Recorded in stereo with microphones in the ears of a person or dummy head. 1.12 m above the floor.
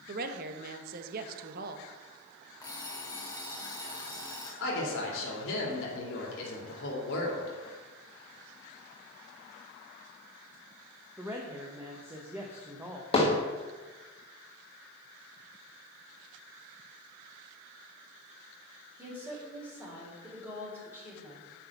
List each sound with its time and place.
0.1 s a woman speaking: 50° right (ahead or behind), 1.0 m
2.6 s an alarm clock: 20° left (ahead or behind), 1.1 m
4.6 s a woman speaking: 75° left (ahead or behind), 2.5 m
11.2 s a woman speaking: 10° right (ahead or behind), 1.0 m
13.1 s hammering: 25° left (ahead or behind), 1.2 m
19.0 s a woman speaking: 10° right (ahead or behind), 3.5 m